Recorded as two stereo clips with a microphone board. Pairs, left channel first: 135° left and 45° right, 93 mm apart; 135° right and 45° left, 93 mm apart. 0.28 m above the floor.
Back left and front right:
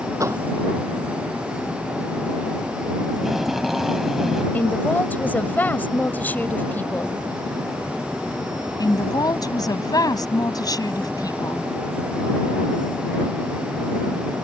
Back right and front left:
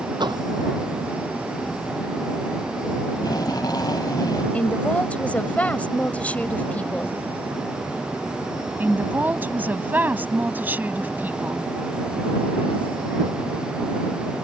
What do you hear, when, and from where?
0.2 s a door slam: 10° left
3.1 s tape being pulled: 130° right
4.5 s a woman speaking: 175° left
8.8 s a woman speaking: 110° left